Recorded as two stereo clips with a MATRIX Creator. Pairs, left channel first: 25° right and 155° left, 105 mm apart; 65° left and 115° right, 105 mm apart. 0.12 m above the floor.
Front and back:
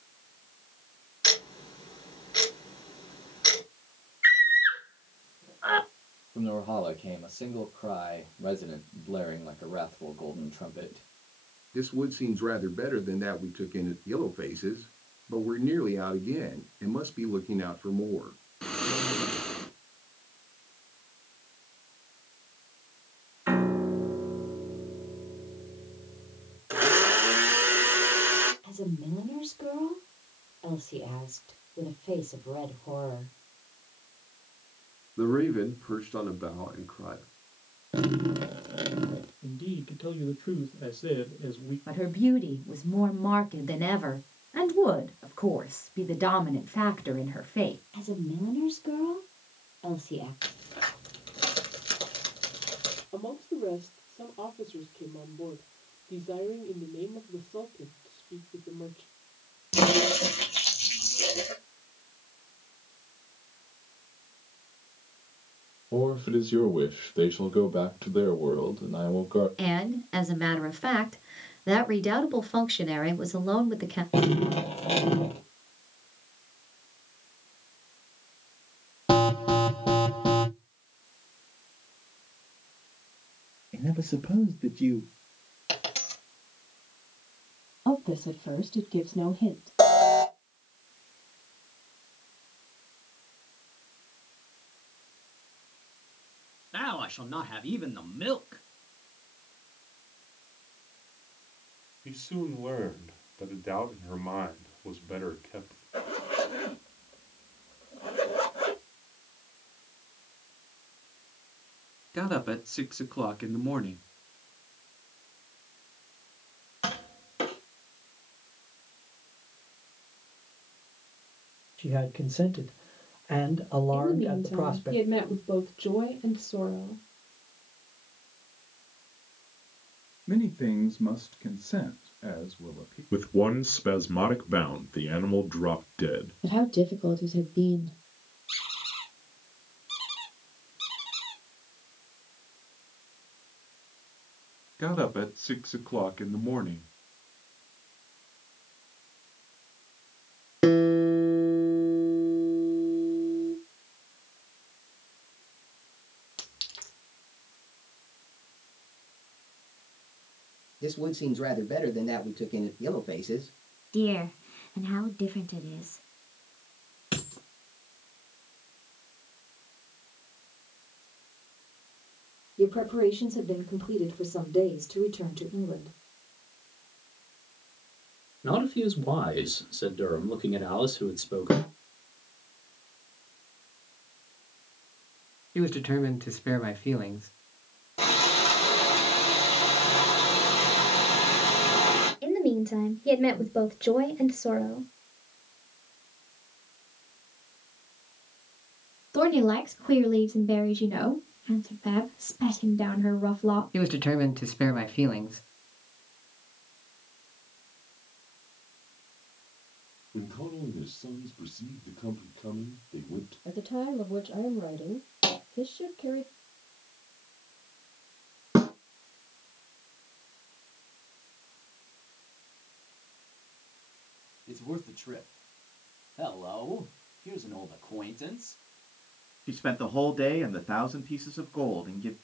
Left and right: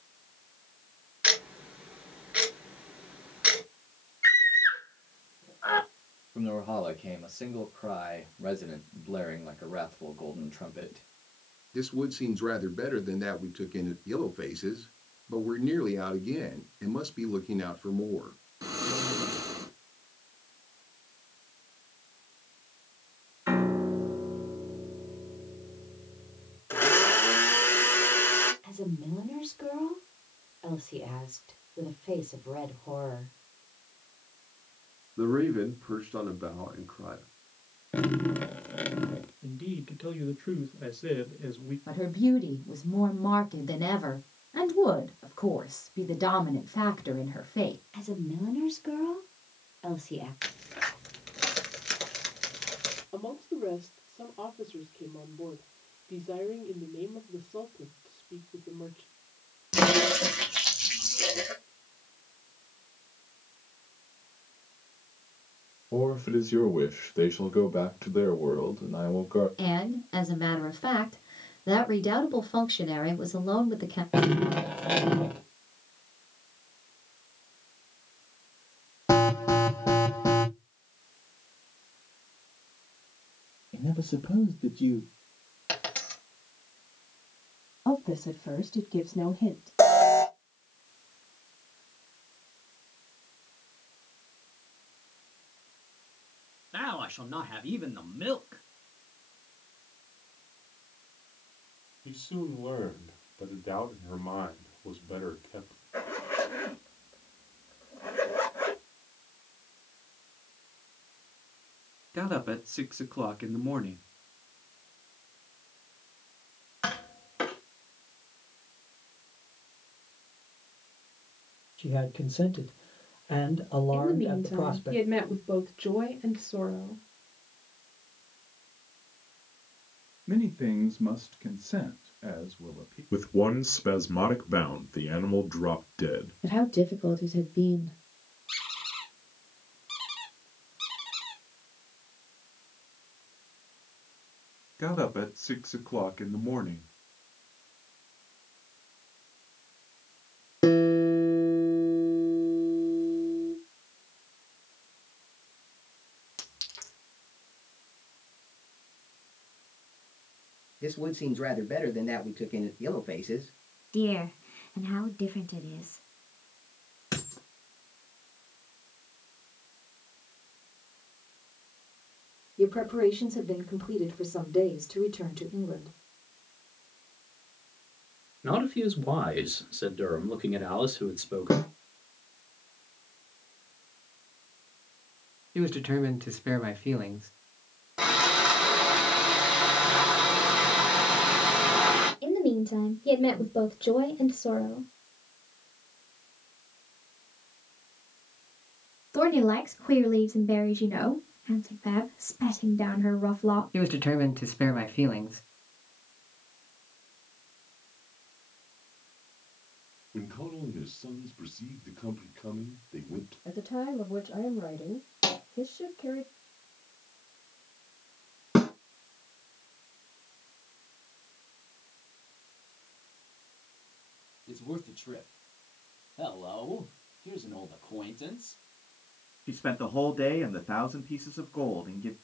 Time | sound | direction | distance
1.2 | ticking | 40° right | 1.9 m
4.2 | a scream | 105° left | 1.5 m
6.3 | a man speaking | 20° right | 2.5 m
11.7 | a man speaking | 170° left | 1.1 m
18.6 | snoring | 100° right | 0.8 m
23.5 | a piano | 155° right | 0.8 m
26.7 | a blender | 110° left | 0.8 m
28.6 | a woman speaking | 35° right | 4 m
35.2 | a man speaking | 75° right | 1.6 m
37.9 | dripping | 140° left | 0.5 m
39.4 | a man speaking | 30° right | 2 m
41.9 | a woman speaking | 35° left | 2.0 m
47.9 | a woman speaking | 25° right | 3 m
50.4 | a crack | 20° right | 2 m
53.1 | a woman speaking | 25° right | 3.5 m
59.7 | a crack | 30° right | 2 m
65.9 | a man speaking | 10° left | 2.5 m
69.6 | a woman speaking | 70° left | 1.8 m
74.1 | dripping | 35° right | 2.5 m
79.1 | an alarm | 5° left | 3.5 m
83.7 | a man speaking | 80° left | 3 m
85.7 | a dropped coin | 5° right | 3.5 m
87.8 | a woman speaking | 10° left | 4 m
89.8 | an alarm | 15° left | 1.4 m
96.7 | a man speaking | 90° right | 1.2 m
102.0 | a man speaking | 60° left | 3 m
105.9 | a zipper | straight ahead | 4 m
112.1 | a man speaking | 95° right | 1.2 m
116.8 | tapping | 15° right | 3.5 m
121.8 | a man speaking | 55° left | 2.5 m
123.9 | a woman speaking | 35° right | 2.5 m
130.3 | a man speaking | 65° right | 2 m
133.1 | a man speaking | 30° left | 1.2 m
136.4 | a woman speaking | 5° left | 3 m
138.5 | a squeak | 20° right | 3 m
144.8 | a man speaking | 30° left | 1.7 m
150.6 | a guitar | 75° left | 1.5 m
156.4 | a clink | 10° left | 2.5 m
160.8 | a man speaking | 5° right | 1.8 m
163.9 | a woman speaking | 20° left | 1.1 m
167.1 | a dropped coin | 10° left | 3 m
172.6 | a woman speaking | 15° right | 4 m
178.4 | a man speaking | 40° right | 2 m
181.5 | a snare drum | 50° left | 1.6 m
185.6 | a man speaking | 60° right | 1.3 m
188.0 | sawing | 30° right | 2.5 m
192.2 | a woman speaking | 60° left | 2.5 m
199.1 | a woman speaking | 15° left | 2.0 m
203.7 | a man speaking | 30° left | 1.4 m
210.1 | a man speaking | 15° right | 3 m
213.4 | a woman speaking | 5° left | 3.5 m
215.2 | a snare drum | 20° left | 0.9 m
218.6 | a snare drum | 160° left | 1.7 m
224.5 | a man speaking | 45° left | 3 m
229.5 | a man speaking | 35° left | 1.2 m